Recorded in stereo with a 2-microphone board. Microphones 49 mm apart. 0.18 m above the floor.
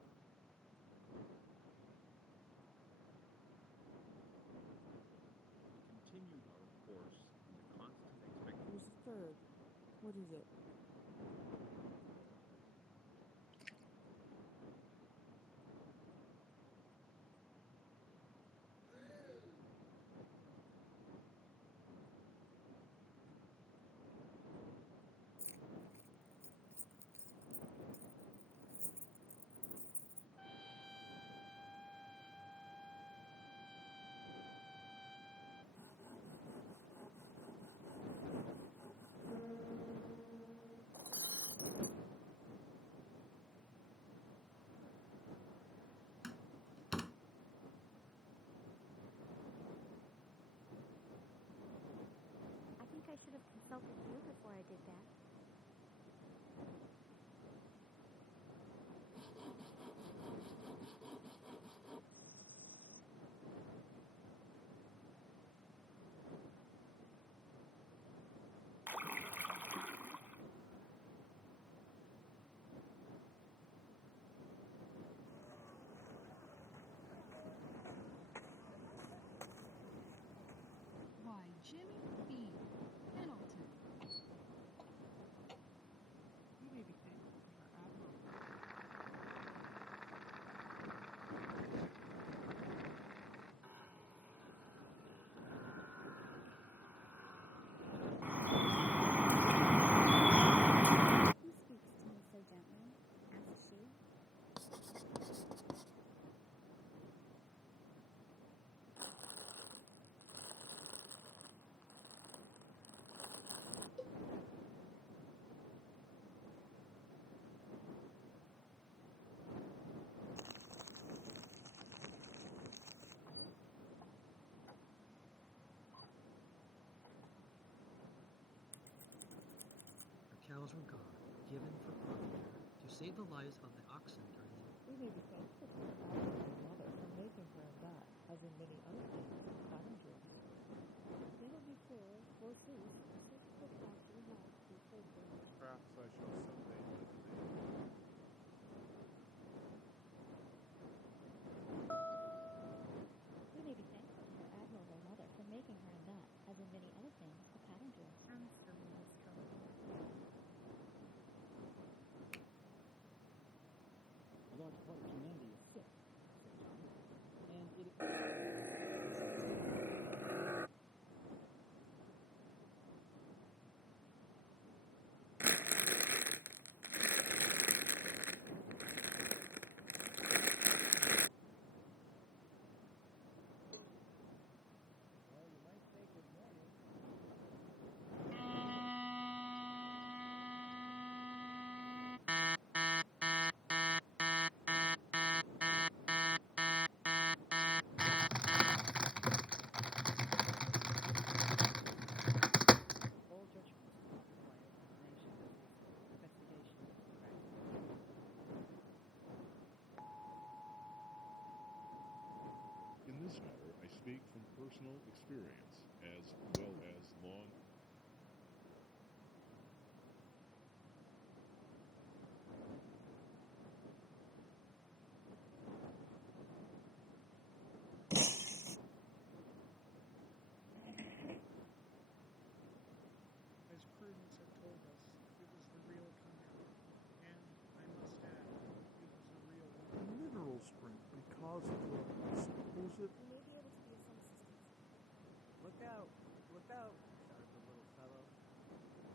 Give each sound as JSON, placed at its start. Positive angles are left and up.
{"t": 5.7, "sound": "a man speaking", "side_deg": -30}
{"t": 8.7, "sound": "a woman speaking", "side_deg": 45}
{"t": 13.5, "sound": "a splash", "side_deg": 10}
{"t": 18.8, "sound": "breathing", "side_deg": -10}
{"t": 25.4, "sound": "keys jangling", "side_deg": -70}
{"t": 30.4, "sound": "a trumpet", "side_deg": 10}
{"t": 35.7, "sound": "sawing", "side_deg": 65}
{"t": 39.3, "sound": "a piano", "side_deg": 80}
{"t": 40.9, "sound": "breaking glass", "side_deg": -40}
{"t": 46.2, "sound": "a door slam", "side_deg": 10}
{"t": 52.8, "sound": "a woman speaking", "side_deg": -25}
{"t": 59.1, "sound": "sawing", "side_deg": -20}
{"t": 62.1, "sound": "a rattle", "side_deg": 35}
{"t": 68.9, "sound": "a splash", "side_deg": -40}
{"t": 75.3, "sound": "footsteps", "side_deg": 90}
{"t": 81.2, "sound": "a woman speaking", "side_deg": 15}
{"t": 84.0, "sound": "a squeak", "side_deg": 15}
{"t": 86.6, "sound": "a woman speaking", "side_deg": 40}
{"t": 88.3, "sound": "boiling", "side_deg": -10}
{"t": 93.6, "sound": "a zipper", "side_deg": -35}
{"t": 98.2, "sound": "dripping", "side_deg": -35}
{"t": 101.4, "sound": "a woman speaking", "side_deg": 60}
{"t": 104.6, "sound": "writing", "side_deg": -5}
{"t": 109.0, "sound": "crumpling", "side_deg": 50}
{"t": 114.0, "sound": "a cowbell", "side_deg": -10}
{"t": 120.4, "sound": "crumpling", "side_deg": -75}
{"t": 123.3, "sound": "a squeak", "side_deg": 45}
{"t": 128.7, "sound": "scissors", "side_deg": -60}
{"t": 130.3, "sound": "a man speaking", "side_deg": -15}
{"t": 134.9, "sound": "a woman speaking", "side_deg": 45}
{"t": 141.4, "sound": "a woman speaking", "side_deg": -40}
{"t": 145.6, "sound": "a man speaking", "side_deg": -5}
{"t": 151.9, "sound": "a guitar", "side_deg": 25}
{"t": 153.5, "sound": "a woman speaking", "side_deg": 35}
{"t": 158.3, "sound": "a woman speaking", "side_deg": -45}
{"t": 162.3, "sound": "a finger snap", "side_deg": 5}
{"t": 164.5, "sound": "a man speaking", "side_deg": -30}
{"t": 168.0, "sound": "a zipper", "side_deg": -65}
{"t": 175.4, "sound": "crumpling", "side_deg": -50}
{"t": 183.7, "sound": "a cowbell", "side_deg": -35}
{"t": 185.3, "sound": "a man speaking", "side_deg": -50}
{"t": 188.3, "sound": "a violin", "side_deg": -25}
{"t": 192.3, "sound": "an alarm", "side_deg": -25}
{"t": 198.0, "sound": "typing on a keyboard", "side_deg": -20}
{"t": 203.3, "sound": "a man speaking", "side_deg": 25}
{"t": 210.0, "sound": "an alarm", "side_deg": -20}
{"t": 213.1, "sound": "a man speaking", "side_deg": 20}
{"t": 216.5, "sound": "hammering", "side_deg": 15}
{"t": 228.1, "sound": "breaking glass", "side_deg": -85}
{"t": 230.8, "sound": "a drawer", "side_deg": -65}
{"t": 233.7, "sound": "a man speaking", "side_deg": -20}
{"t": 240.0, "sound": "a man speaking", "side_deg": 0}
{"t": 243.2, "sound": "a woman speaking", "side_deg": 60}
{"t": 245.6, "sound": "a man speaking", "side_deg": -70}